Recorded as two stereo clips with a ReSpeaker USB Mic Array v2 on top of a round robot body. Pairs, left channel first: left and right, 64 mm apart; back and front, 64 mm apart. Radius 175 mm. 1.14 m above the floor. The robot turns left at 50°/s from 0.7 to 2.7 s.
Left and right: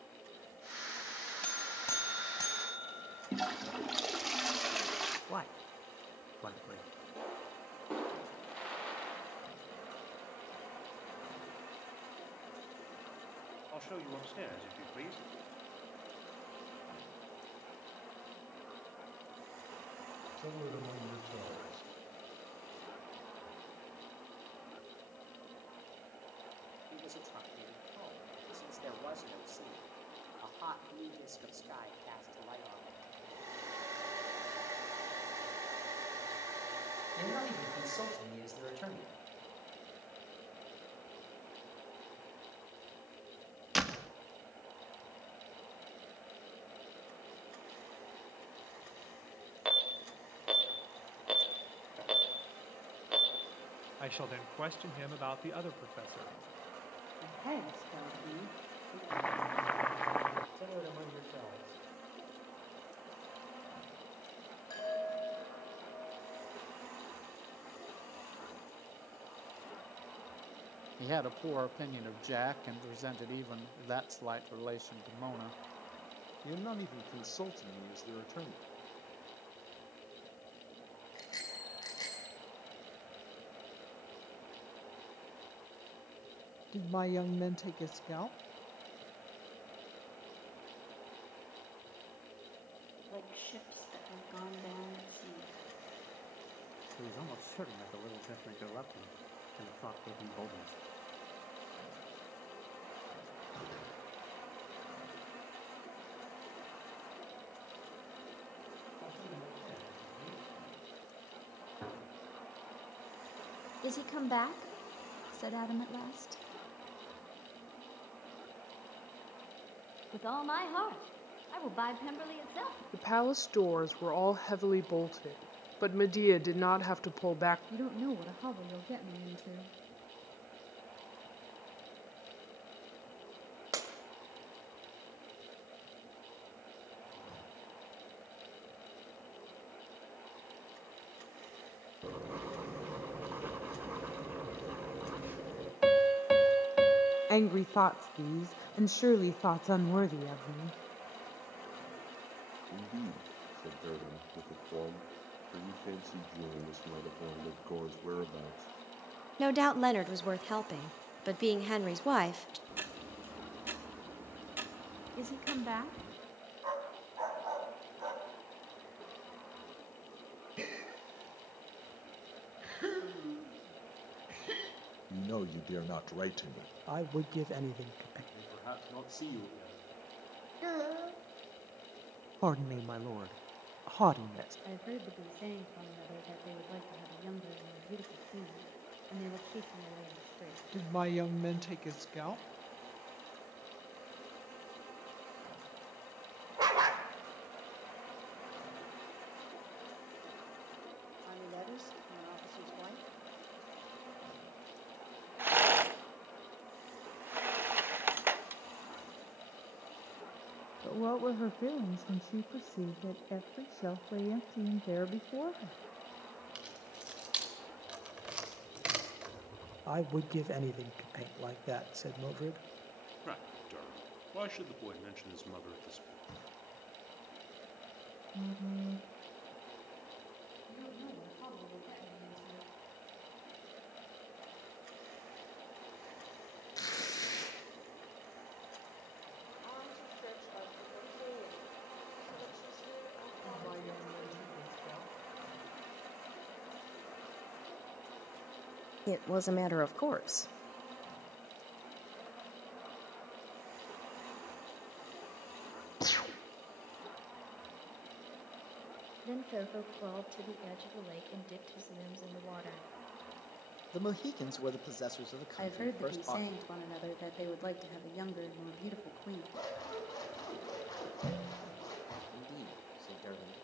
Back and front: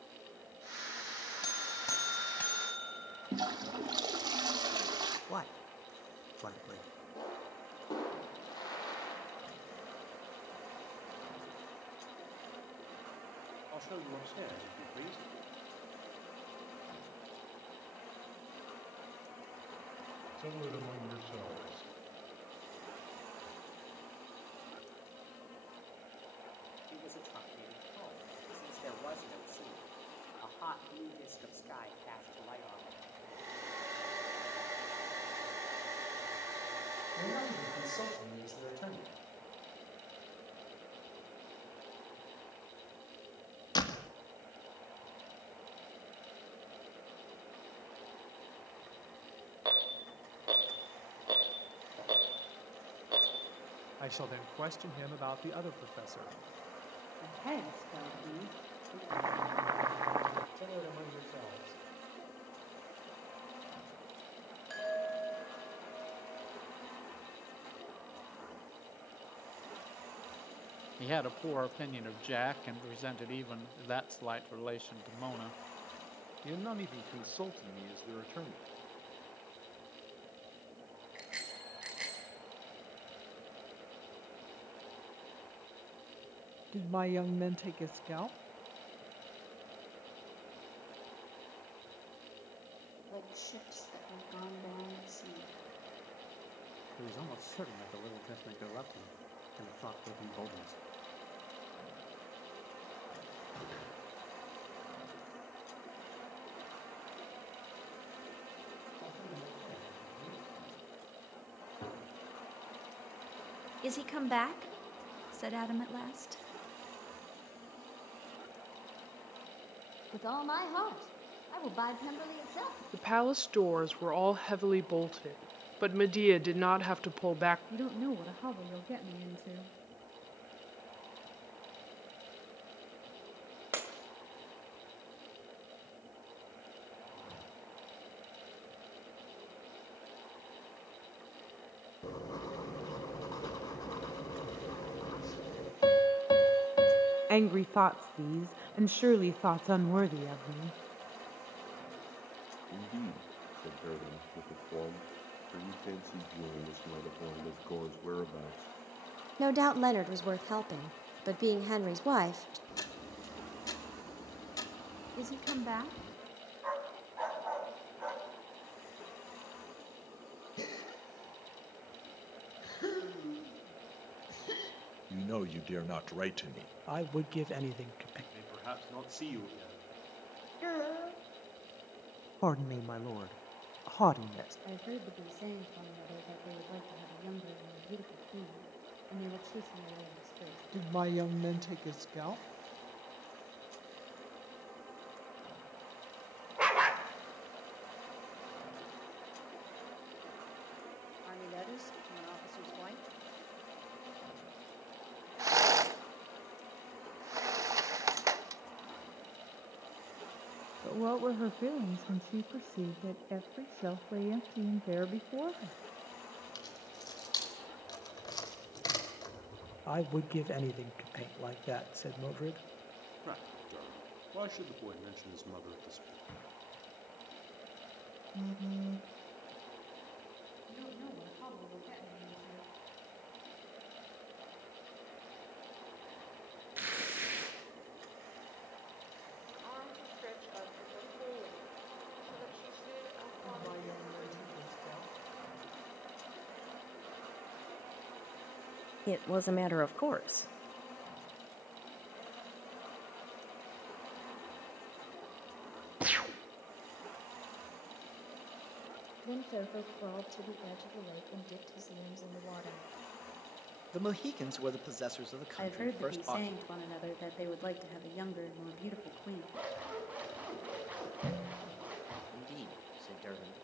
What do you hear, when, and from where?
1.4 s a buzzer: 160° left, 4 m; by 3.2 s 100° left, 4 m
3.3 s a toilet flushing: 5° right, 1.3 m
5.3 s a man speaking: 145° left, 1.3 m
7.2 s a pop: 165° left, 8.5 m
13.7 s a man speaking: 10° left, 3.5 m
20.4 s a man speaking: 75° right, 6.5 m
26.9 s a man speaking: 125° right, 3.5 m
33.0 s a hair dryer: 45° right, 7 m
37.2 s a man speaking: 175° left, 8.5 m
43.8 s a door slam: straight behind, 2 m
49.6 s an alarm: 10° right, 6 m
54.0 s a man speaking: 25° right, 1.3 m
57.2 s a woman speaking: 60° right, 3 m
59.1 s chopping: 15° left, 0.8 m
60.6 s a man speaking: 40° right, 5.5 m
64.7 s a chime: 90° left, 9.5 m
71.0 s a man speaking: 110° right, 1.1 m
76.4 s a man speaking: 65° left, 1.1 m
81.2 s a bicycle bell: 75° left, 7 m
86.7 s a woman speaking: 60° left, 0.8 m
93.1 s a woman speaking: 155° left, 3.5 m
97.0 s a man speaking: 140° left, 1.7 m
103.5 s a whoosh: 100° left, 10 m
109.0 s a man speaking: 140° left, 9 m
111.8 s a gunshot: 175° left, 8.5 m
113.8 s a woman speaking: 85° left, 1.6 m
120.1 s a woman speaking: 150° left, 2.5 m
122.9 s a woman speaking: 75° left, 1.0 m
127.7 s a woman speaking: 55° right, 1.8 m
133.7 s breaking glass: 60° right, 2 m
137.1 s a zipper: 115° left, 9 m
142.0 s writing: 155° right, 1.4 m
145.8 s a piano: straight behind, 2 m
147.3 s a woman speaking: 55° left, 0.6 m
152.7 s a man speaking: 130° right, 1.6 m
159.4 s a woman speaking: 5° right, 1.0 m
162.7 s ticking: 150° right, 1.6 m
165.2 s a woman speaking: 40° right, 2 m
166.6 s a dog barking: 70° right, 5.5 m
170.6 s a gasp: 165° right, 1.9 m
175.1 s a man speaking: 90° left, 1.2 m
176.9 s a man speaking: 85° right, 0.9 m
178.3 s a man speaking: 85° left, 3 m
180.6 s a child speaking: 125° right, 1.9 m
182.4 s a woman speaking: 135° right, 0.5 m
184.7 s a woman speaking: 30° right, 1.8 m
190.7 s a woman speaking: 5° right, 1.7 m
196.6 s a dog barking: 75° right, 2.5 m
201.2 s a woman speaking: 90° right, 2.5 m
205.4 s a rattle: 35° right, 0.8 m
210.8 s a woman speaking: 50° left, 1.1 m
216.6 s keys jangling: 165° right, 3.5 m
219.9 s a man speaking: 130° right, 1.4 m
223.2 s a man speaking: 10° left, 2.5 m
226.3 s a whoosh: 115° left, 1.3 m
228.3 s a phone buzzing: 35° right, 2.5 m
230.7 s a woman speaking: 110° left, 10 m
236.8 s tearing paper: 60° left, 4.5 m
239.5 s a woman speaking: 70° left, 4 m
243.4 s a woman speaking: 140° left, 5.5 m
249.1 s a woman speaking: 120° left, 0.7 m
256.0 s a gunshot: 70° left, 0.9 m
259.2 s a woman speaking: 165° right, 2.5 m
263.9 s a man speaking: 80° left, 1.0 m
265.6 s a woman speaking: 125° left, 2 m
269.5 s scissors: 65° left, 6.5 m
272.3 s a man speaking: 95° left, 2 m